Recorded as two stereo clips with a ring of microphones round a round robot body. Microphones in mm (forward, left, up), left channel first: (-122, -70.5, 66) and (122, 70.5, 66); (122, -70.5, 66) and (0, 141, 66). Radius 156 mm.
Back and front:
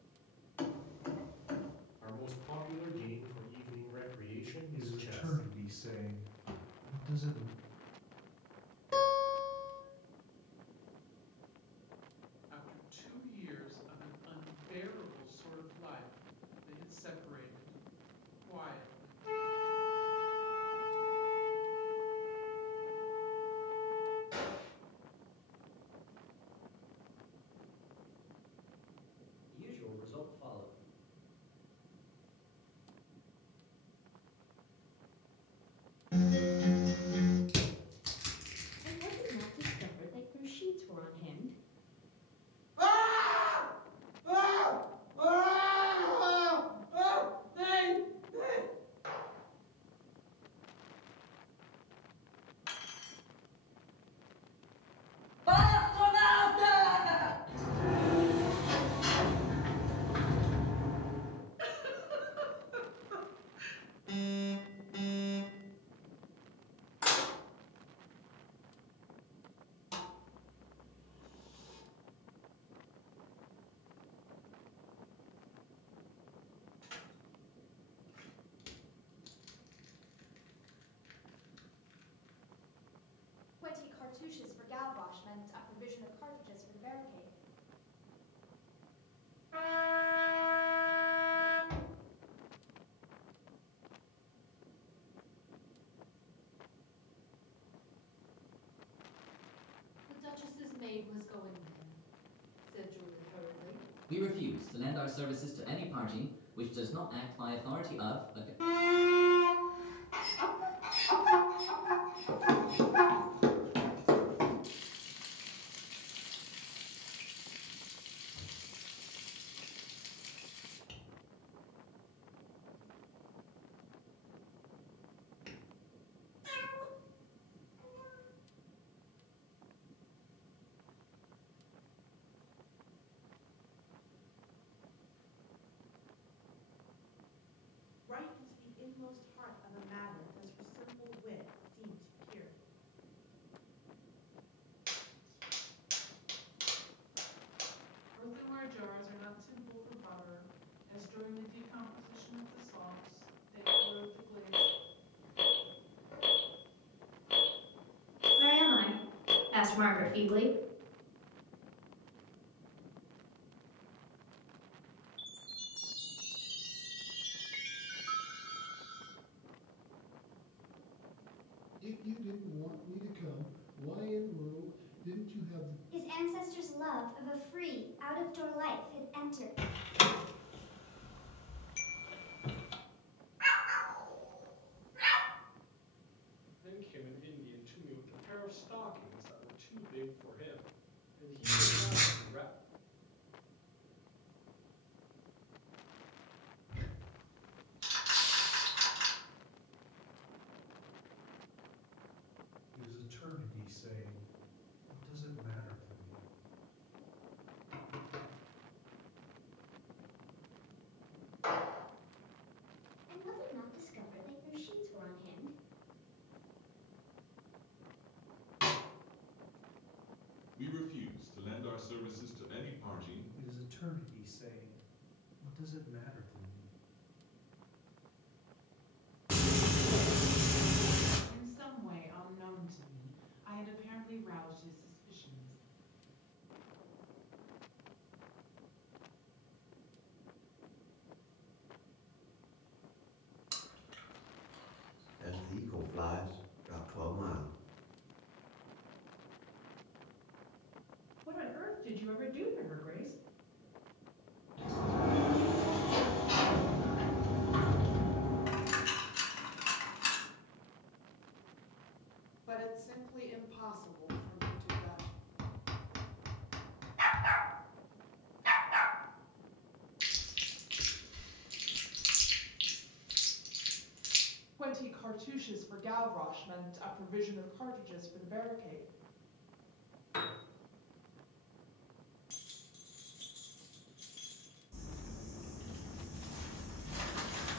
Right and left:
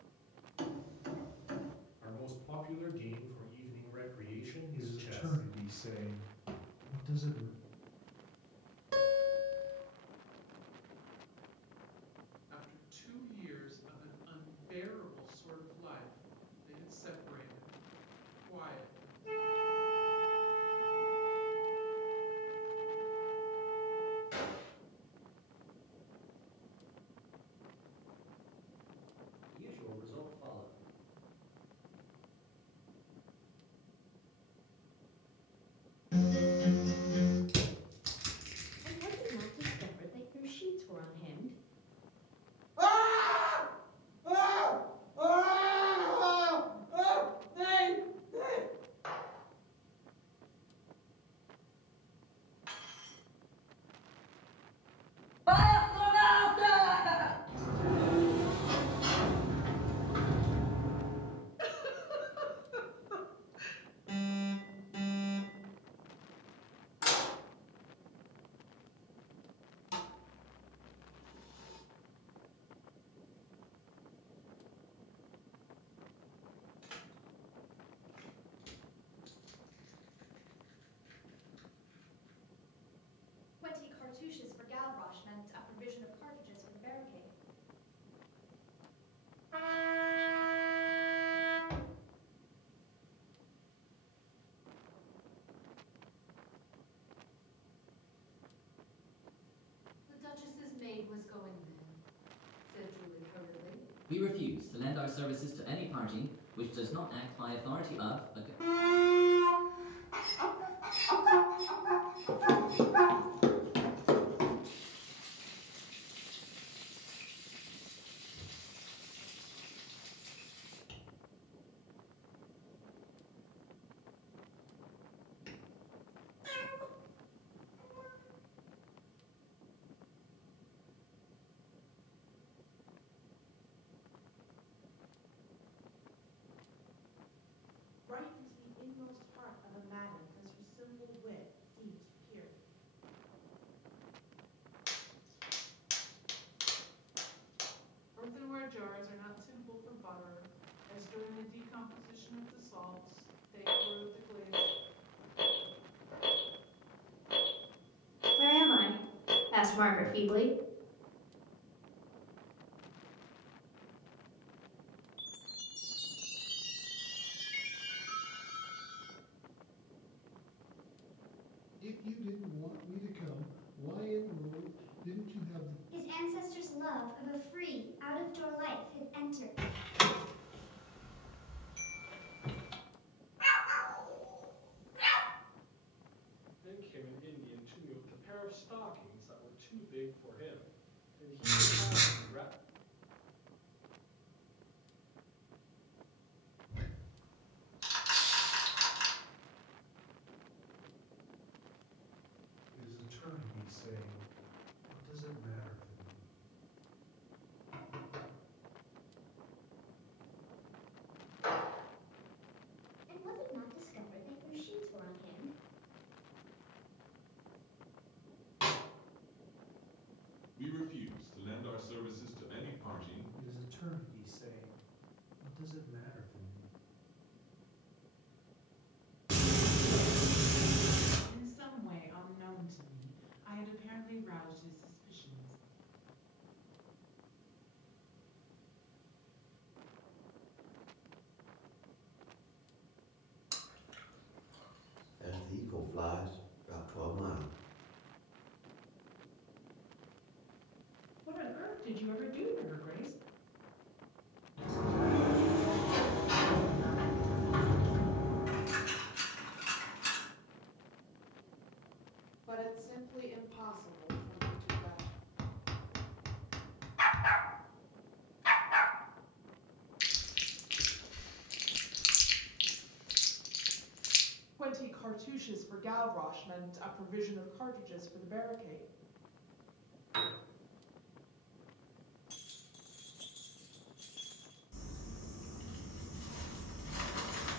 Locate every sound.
0.6 s keys jangling: 135° left, 0.6 m; by 1.8 s 130° left, 1.0 m
2.0 s a man speaking: 85° right, 1.1 m
4.8 s a man speaking: straight ahead, 0.9 m
6.5 s a thud: 35° left, 1.2 m
8.9 s a guitar: 120° left, 0.6 m
12.5 s a woman speaking: 130° left, 1.1 m
19.2 s a flute: 120° right, 1.0 m
24.3 s a gunshot: 45° right, 0.9 m
29.5 s a man speaking: 165° left, 0.9 m
36.1 s a guitar: 45° right, 1.3 m
37.5 s crushing: 115° left, 1.4 m
38.8 s a woman speaking: 140° right, 0.7 m
42.8 s a scream: 45° left, 1.3 m
49.0 s a gunshot: 25° left, 1.0 m
52.7 s cutlery clinking: 155° right, 0.5 m
55.5 s a scream: 45° left, 0.8 m
57.5 s a sliding door: 120° left, 0.9 m
61.6 s a giggle: 10° left, 0.7 m
64.1 s an alarm: 85° right, 1.3 m
67.0 s dishes clattering: 65° right, 0.9 m
69.9 s a thud: 60° right, 1.1 m
76.8 s crushing: 35° left, 1.3 m
78.6 s crushing: 125° right, 0.7 m
83.6 s a woman speaking: 80° right, 0.9 m
89.5 s a trumpet: 85° left, 0.9 m
91.7 s a thud: 25° left, 1.6 m
100.1 s a woman speaking: 85° right, 1.3 m
104.1 s a man speaking: 45° right, 1.9 m
108.6 s a shout: 125° right, 0.9 m
112.3 s running footsteps: 70° left, 0.8 m; by 114.5 s 55° right, 1.5 m
114.6 s frying: 130° right, 0.7 m
120.9 s tapping: 60° right, 1.3 m
126.4 s a cat meowing: 25° left, 1.6 m
138.0 s a woman speaking: 175° right, 0.9 m
144.9 s a pop: 30° right, 0.7 m
148.2 s a woman speaking: 20° left, 1.4 m
153.7 s an alarm: 115° right, 0.9 m
158.4 s a woman speaking: 15° left, 1.3 m
165.2 s a chime: 5° right, 1.1 m
171.8 s a man speaking: 25° left, 1.9 m
175.9 s a woman speaking: 60° right, 1.6 m
179.6 s a door slam: 145° right, 0.5 m
181.8 s a chime: 165° right, 0.5 m
183.4 s an explosion: 5° right, 0.7 m
186.6 s a man speaking: 135° right, 1.1 m
191.4 s writing: 90° left, 0.9 m
196.7 s ticking: 50° left, 1.5 m
198.1 s a hiss: 100° left, 1.4 m
202.7 s a man speaking: 25° right, 1.8 m
207.7 s knocking: 140° right, 1.3 m
211.4 s a gunshot: 30° right, 1.8 m
213.1 s a woman speaking: 10° right, 1.6 m
218.6 s a snare drum: 115° right, 1.6 m
220.6 s a man speaking: 105° right, 1.3 m
223.4 s a man speaking: straight behind, 1.0 m
229.3 s frying: 110° left, 1.3 m
231.3 s a woman speaking: 40° right, 2.0 m
243.5 s chewing: 45° left, 0.7 m
245.2 s a man speaking: straight ahead, 1.8 m
251.3 s a woman speaking: 50° right, 1.1 m
254.6 s a sliding door: 80° right, 0.6 m
258.5 s a dropped coin: 115° right, 0.6 m
262.5 s a woman speaking: 120° right, 1.0 m
264.1 s hammering: 75° left, 0.5 m
267.0 s a dog barking: 30° right, 0.7 m
270.0 s chewing: 40° right, 0.5 m
274.6 s a woman speaking: 70° left, 0.7 m
280.1 s a piano: 130° left, 0.6 m
282.3 s keys jangling: 75° right, 1.3 m
284.7 s crumpling: 35° right, 1.2 m